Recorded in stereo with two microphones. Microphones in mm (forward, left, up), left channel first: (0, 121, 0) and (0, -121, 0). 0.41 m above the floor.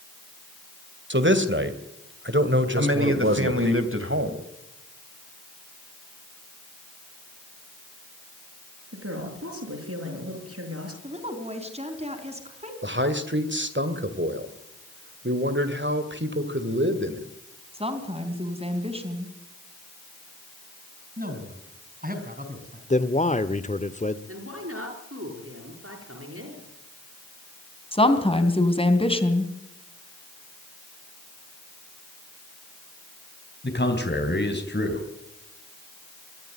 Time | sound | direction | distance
1.1 | a man speaking | 50° right (ahead or behind) | 2 m
2.8 | a man speaking | 55° right (ahead or behind) | 3 m
8.9 | a woman speaking | 75° right (ahead or behind) | 7.5 m
11.0 | a woman speaking | 25° right (ahead or behind) | 4 m
12.8 | a man speaking | 50° right (ahead or behind) | 2 m
17.7 | a woman speaking | 25° right (ahead or behind) | 3.5 m
21.2 | a man speaking | 35° right (ahead or behind) | 4.5 m
22.9 | a man speaking | 30° left (ahead or behind) | 1.1 m
24.3 | a woman speaking | 65° right (ahead or behind) | 6 m
27.9 | a woman speaking | 20° left (ahead or behind) | 2.5 m
33.6 | a man speaking | 45° left (ahead or behind) | 3 m